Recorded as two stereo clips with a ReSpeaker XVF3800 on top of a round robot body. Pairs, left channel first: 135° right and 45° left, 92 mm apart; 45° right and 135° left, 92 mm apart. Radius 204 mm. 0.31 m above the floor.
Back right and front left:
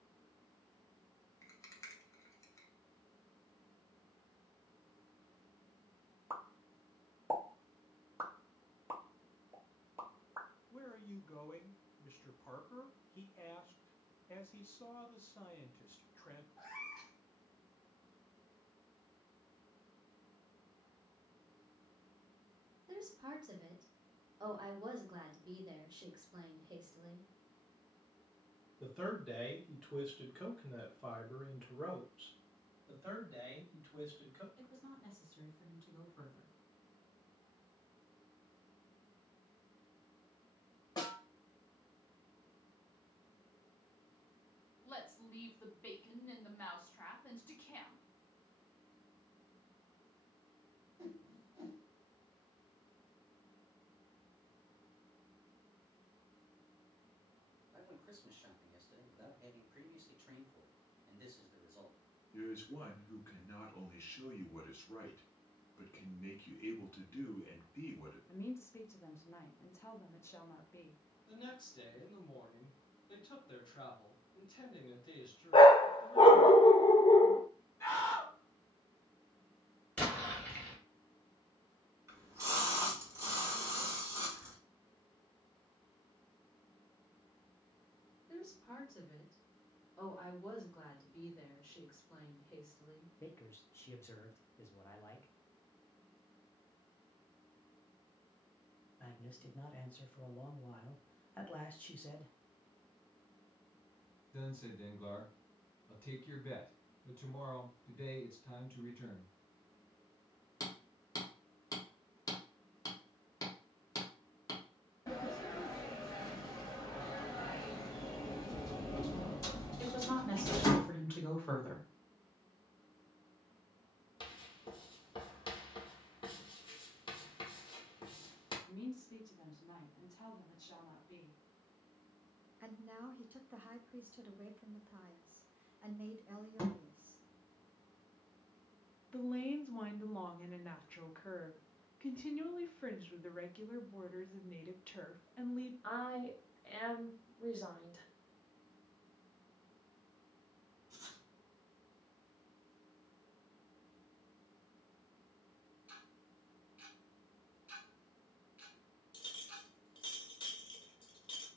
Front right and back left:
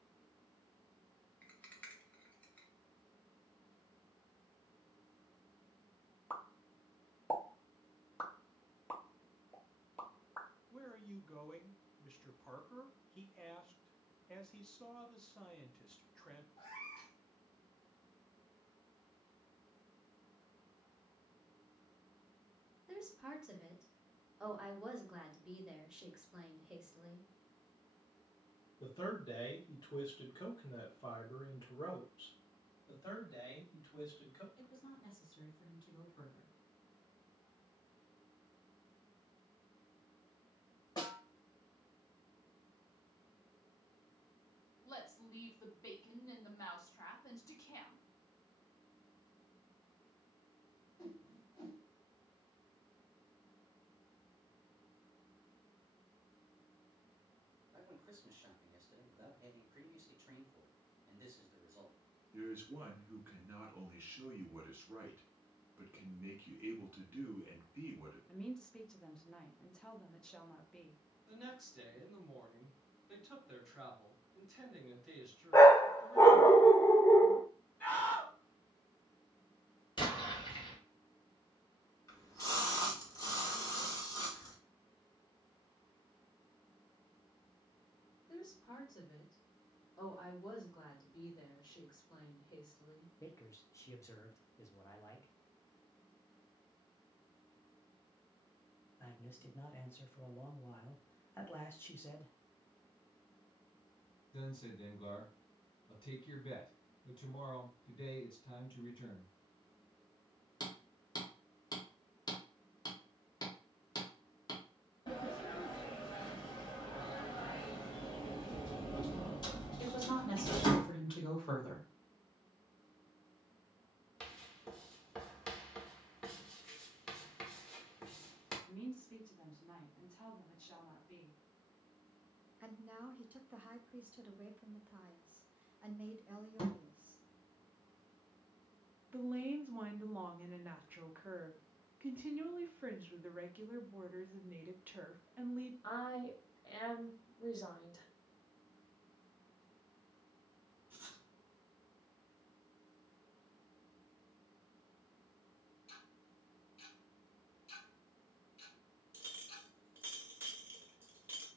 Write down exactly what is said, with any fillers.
"Where are you going, Mister Parker?" he asked as he saw the scientist tramp. "There's parts of it. Oh, I was glad to be there," she explained hastily. The third day he twisted coconut fiber into ropes. The third day he twisted co- It was not necessary for him to go further. "Let's leave the bacon in the mousetrap and decamp." I went Christmas shopping yesterday without having previously trained for it, and this is the result. There is one who can not only show you what is right, but can make you able to do and be what it is. I mean to speak to them tonight and tell them it shall not be. The next day, in the morning, they took their travel, intending a day's journey. "There's parts of it. Oh, I was glad to be there," she explained hastily. "Bakers," she observed, "is what I like." Agnes did not answer for a long while. At last she said, "Then," said Danglars, "I'll take your bet. But tomorrow, today, it's time to return." It was not necessary for him to go further. "I mean to speak to them tonight and tell them it shall not be." And now he took the high priesthood away from Matthias and made Eliodius. The lanes wind along in a natural curve, continually fringed with irregular borders of native turf, and lead... I am resigned.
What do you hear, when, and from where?
1.4 s a rattle: 110° right, 1.1 m
6.3 s a pop: 15° left, 1.0 m
10.7 s a man speaking: 120° right, 0.8 m
16.6 s a cat meowing: 45° right, 1.3 m
22.9 s a woman speaking: 55° left, 1.2 m
28.8 s a man speaking: 50° right, 1.2 m
32.9 s a man speaking: 10° right, 2.0 m
34.6 s a woman speaking: 55° right, 2 m
41.0 s a snare drum: 90° right, 1.2 m
44.9 s a woman speaking: 75° right, 1.3 m
51.0 s a whoosh: 5° right, 1.9 m
57.7 s a man speaking: 110° left, 1.6 m
62.3 s a man speaking: 175° right, 1.6 m
68.3 s a woman speaking: 120° right, 0.9 m
71.3 s a man speaking: 135° right, 1.7 m
75.5 s a dog barking: 105° right, 0.6 m
77.8 s a scream: 100° right, 1.1 m
80.0 s an explosion: 65° right, 1.9 m
82.1 s a splash: 5° right, 1.8 m
88.3 s a woman speaking: 60° right, 2 m
93.2 s a man speaking: 85° right, 1.0 m
99.0 s a man speaking: 80° right, 1.2 m
104.3 s a man speaking: 65° right, 2 m
110.6 s hammering: 85° right, 1.1 m
115.1 s a sliding door: 80° right, 1.5 m
119.8 s a woman speaking: 65° right, 1.8 m
124.2 s writing: 125° right, 1.2 m
128.7 s a woman speaking: 120° right, 1.8 m
132.6 s a woman speaking: 85° left, 0.8 m
136.6 s a thud: 65° right, 1.5 m
139.1 s a woman speaking: 170° left, 0.8 m
145.8 s a woman speaking: 60° right, 1.2 m
150.9 s writing: 80° left, 1.2 m
155.9 s ticking: 30° right, 0.8 m
159.1 s a clink: 160° right, 1.0 m